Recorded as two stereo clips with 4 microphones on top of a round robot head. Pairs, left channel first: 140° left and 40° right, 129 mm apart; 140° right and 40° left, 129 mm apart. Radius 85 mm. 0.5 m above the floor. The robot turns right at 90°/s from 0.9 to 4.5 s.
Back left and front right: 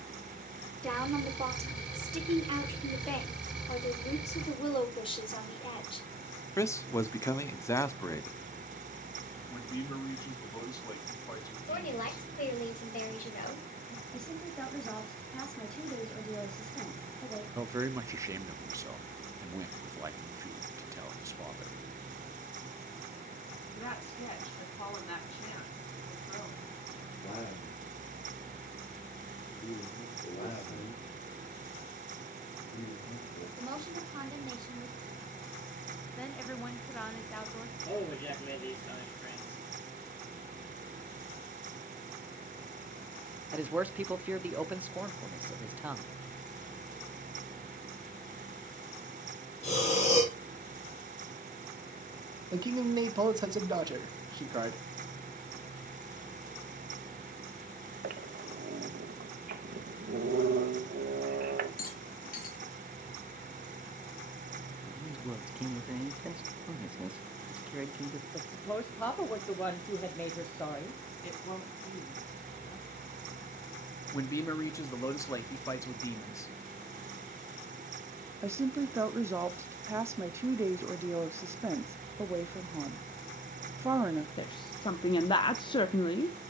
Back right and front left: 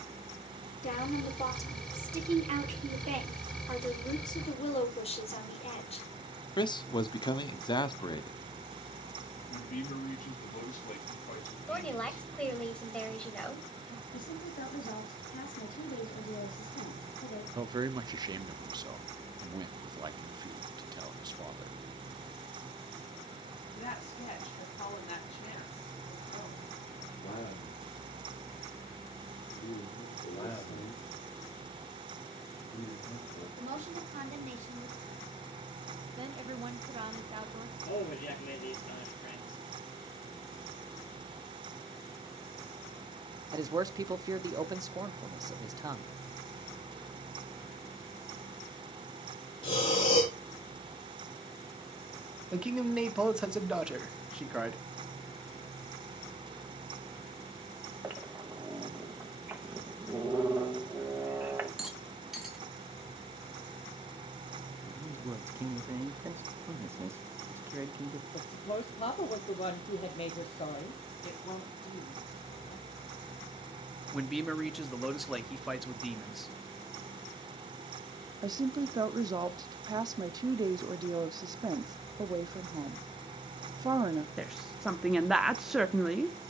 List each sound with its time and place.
0.8 s a woman speaking: 140° right, 2 m; by 6.0 s 175° right, 2 m
6.6 s a man speaking: 165° right, 0.9 m
9.5 s a man speaking: 160° right, 3.5 m
11.7 s a woman speaking: 140° left, 3.5 m
14.1 s a woman speaking: 135° right, 3.5 m
17.5 s a man speaking: 10° left, 0.8 m
23.8 s a woman speaking: straight behind, 5.5 m
27.2 s a man speaking: 175° left, 5.5 m
30.3 s a man speaking: 160° left, 4 m
33.6 s a woman speaking: 20° left, 3 m
36.2 s a woman speaking: 60° left, 1.4 m
37.9 s a man speaking: 145° right, 5.5 m
43.5 s a man speaking: 25° left, 0.8 m
49.6 s breathing: 170° left, 4.5 m
52.5 s a man speaking: 35° right, 1.4 m
58.0 s a squeak: 35° right, 1.0 m
61.8 s a rattle: 130° left, 2 m
64.9 s a man speaking: 20° left, 0.9 m
68.3 s a woman speaking: 150° right, 1.3 m
71.2 s a woman speaking: 170° left, 4.5 m
74.1 s a man speaking: 130° left, 1.0 m
78.4 s a woman speaking: 15° left, 0.7 m
84.4 s a woman speaking: 125° left, 0.9 m